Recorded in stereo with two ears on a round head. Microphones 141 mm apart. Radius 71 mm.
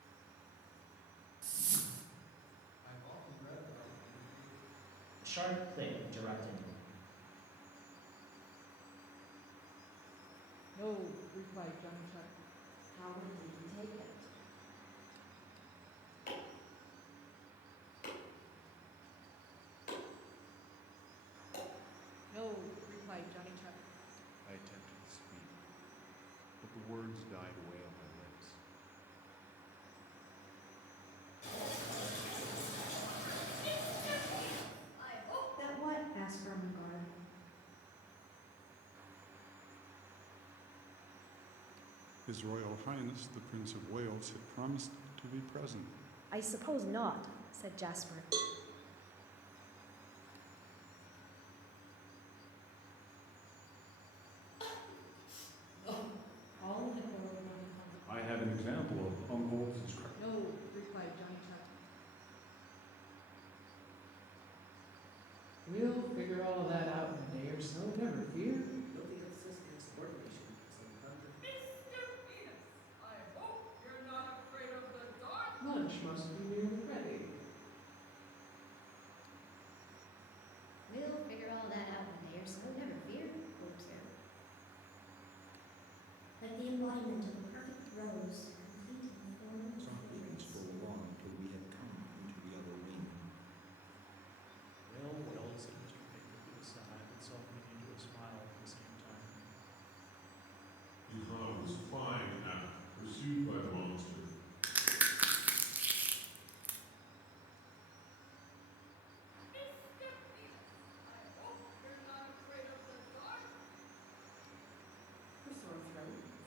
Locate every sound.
1.4 s a whoosh: 55° right (ahead or behind), 1.3 m
2.8 s a man speaking: 45° left (ahead or behind), 3 m
5.2 s a man speaking: 20° right (ahead or behind), 2.5 m
10.8 s a woman speaking: 15° left (ahead or behind), 0.6 m
12.9 s a woman speaking: 15° left (ahead or behind), 1.9 m
16.3 s chopping: 55° left (ahead or behind), 3.5 m
22.3 s a woman speaking: 10° right (ahead or behind), 1.0 m
24.4 s a man speaking: 5° right (ahead or behind), 0.8 m
31.4 s dripping: 50° left (ahead or behind), 4 m
33.6 s a woman speaking: 50° left (ahead or behind), 3.5 m
35.6 s a woman speaking: 25° left (ahead or behind), 1.6 m
42.3 s a man speaking: 45° right (ahead or behind), 0.5 m
46.3 s a woman speaking: 20° right (ahead or behind), 0.6 m
48.3 s a cowbell: 25° right (ahead or behind), 0.7 m
54.6 s crying: 35° left (ahead or behind), 1.8 m
56.6 s a woman speaking: 40° left (ahead or behind), 1.5 m
58.1 s a man speaking: 10° left (ahead or behind), 1.6 m
60.2 s a woman speaking: 80° left, 0.7 m
65.7 s a woman speaking: 20° right (ahead or behind), 1.2 m
68.9 s a man speaking: 50° right (ahead or behind), 1.8 m
71.4 s a woman speaking: 10° left (ahead or behind), 3.5 m
75.6 s a woman speaking: 30° left (ahead or behind), 3 m
80.9 s a woman speaking: 60° left (ahead or behind), 1.5 m
86.4 s a woman speaking: 65° left (ahead or behind), 2.5 m
89.8 s a man speaking: 45° right (ahead or behind), 1.1 m
94.9 s a man speaking: 5° left (ahead or behind), 1.4 m
101.1 s a man speaking: 40° left (ahead or behind), 4 m
104.6 s a crack: 10° right (ahead or behind), 0.8 m
109.5 s a woman speaking: 55° left (ahead or behind), 2.5 m
115.5 s a woman speaking: 10° right (ahead or behind), 2.5 m